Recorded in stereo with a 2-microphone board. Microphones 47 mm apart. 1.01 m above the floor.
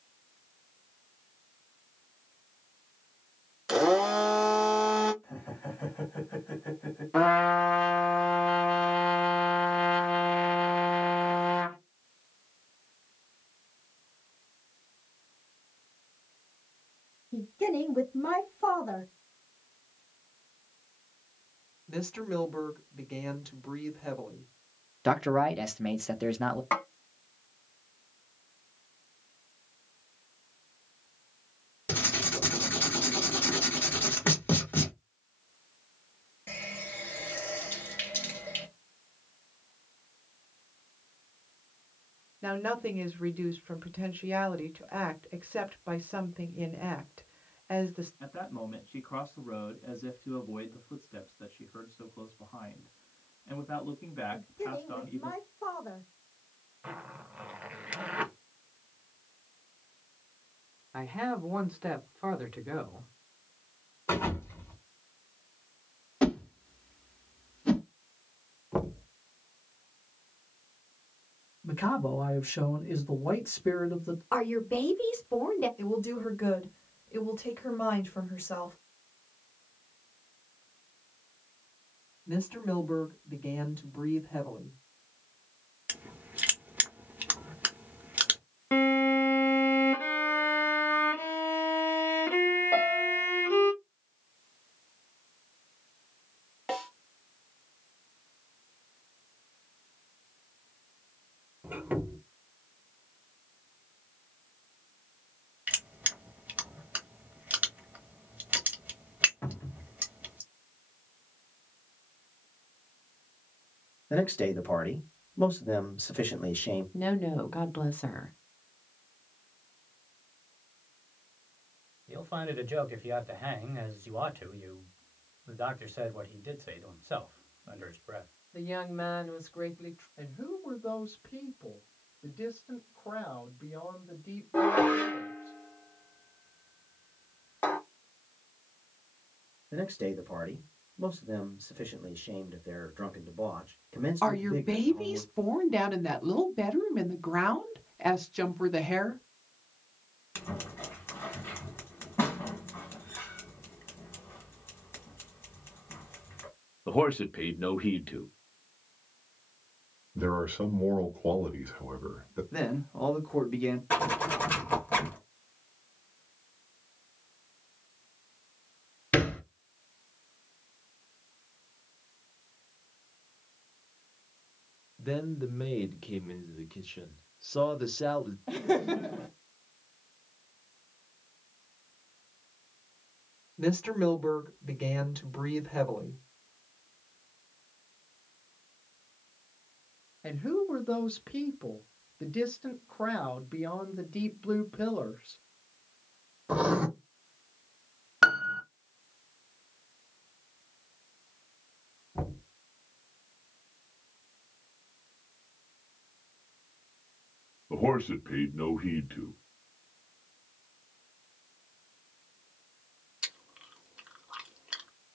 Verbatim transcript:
Beginning with my father. Mister Milberg began to breathe heavily. Doctor Wright estimates that there's not... Now nothing is reduced from potentiality to act except by something in act. As the At that moment she crossed the road as if to avoid the footsteps that she heard so close behind, and without looking back, passed on even... my father. I have one step farther to go. Mikabo, I have shown, is the white spirit of the... Are your babies born dead? It will do her good. It will take her mind from herself. Mister Milberg began to breathe heavily. The next day, the party, most of them sufficiently ashamed. No, no, God bless her. You'll find it a joke if you have to hang, as you ought to. You, the doctor said what he did say to himself, under his breath. The young man was greatly... Tr and who were those people? The distant crowd beyond the deep waters. The next day, the party, most of them sufficiently ashamed of their drunken debauch, commenced... Are your babies born down in that little bedroom in the ground? Asked Jumper the Hare. The horse had paid no heed to. There are some moral qualities, however. That then all the court began... Then the maid came into the kitchen, saw the salad. Mister Milberg began to breathe heavily. And who were those people? The distant crowd beyond the deep blue pillars. The horse had paid no heed to.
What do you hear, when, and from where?
3.7 s a blender: 10° right (ahead or behind), 1.0 m
5.2 s laughter: 50° left (ahead or behind), 1.6 m
7.1 s a trumpet: 15° left (ahead or behind), 0.7 m
17.3 s a woman speaking: 55° left (ahead or behind), 1.6 m
21.9 s a woman speaking: 15° left (ahead or behind), 0.8 m
25.1 s a man speaking: 5° right (ahead or behind), 0.5 m
26.7 s a snare drum: 40° left (ahead or behind), 1.2 m
31.9 s writing: 45° left (ahead or behind), 1.2 m
36.5 s a running tap: 50° left (ahead or behind), 0.8 m
42.4 s a woman speaking: 35° right (ahead or behind), 0.7 m
48.2 s a man speaking: 55° left (ahead or behind), 1.7 m
54.3 s a woman speaking: 80° left, 0.9 m
56.8 s a zipper: 25° right (ahead or behind), 0.6 m
60.9 s a man speaking: 25° right (ahead or behind), 0.8 m
64.1 s a thud: 65° left (ahead or behind), 1.5 m
66.2 s a whoosh: 25° left (ahead or behind), 0.9 m
68.7 s knocking: 5° right (ahead or behind), 0.7 m
71.6 s a man speaking: 60° left (ahead or behind), 1.5 m
74.3 s a woman speaking: 35° left (ahead or behind), 1.0 m
75.8 s a woman speaking: 55° left (ahead or behind), 1.5 m
82.3 s a woman speaking: 40° left (ahead or behind), 1.4 m
85.9 s crushing: 35° right (ahead or behind), 0.6 m
88.7 s a violin: 55° left (ahead or behind), 0.6 m
92.7 s a piano: 70° left (ahead or behind), 0.8 m
96.7 s a snare drum: 10° left (ahead or behind), 1.4 m
101.6 s a squeak: 35° right (ahead or behind), 0.7 m
105.7 s crushing: 35° right (ahead or behind), 0.8 m
109.4 s a cupboard door: 50° left (ahead or behind), 0.7 m
114.1 s a man speaking: 40° left (ahead or behind), 1.1 m
116.9 s a woman speaking: 35° left (ahead or behind), 0.6 m
122.1 s a man speaking: 60° right (ahead or behind), 0.8 m
128.5 s a woman speaking: 70° left (ahead or behind), 1.3 m
130.2 s a woman speaking: 60° left (ahead or behind), 1.2 m
134.5 s dishes clattering: 45° left (ahead or behind), 1.1 m
139.7 s a man speaking: 45° right (ahead or behind), 0.8 m
144.2 s a woman speaking: centre (ahead or behind), 0.6 m
150.3 s scissors: 60° left (ahead or behind), 1.6 m
156.9 s a man speaking: 30° left (ahead or behind), 0.5 m
160.2 s a man speaking: 35° right (ahead or behind), 0.9 m
162.5 s a man speaking: 20° left (ahead or behind), 0.9 m
163.9 s a zipper: 40° left (ahead or behind), 1.1 m
169.1 s a thud: 40° left (ahead or behind), 1.6 m
175.0 s a man speaking: 10° left (ahead or behind), 0.5 m
178.5 s laughter: centre (ahead or behind), 0.5 m
183.6 s a woman speaking: 25° left (ahead or behind), 1.1 m
190.2 s a woman speaking: 25° left (ahead or behind), 0.5 m
196.5 s writing: 25° right (ahead or behind), 0.7 m
198.2 s a piano: 10° right (ahead or behind), 0.6 m
202.2 s knocking: 65° left (ahead or behind), 1.6 m
207.7 s a man speaking: 30° left (ahead or behind), 0.8 m
213.2 s chewing: 20° right (ahead or behind), 0.7 m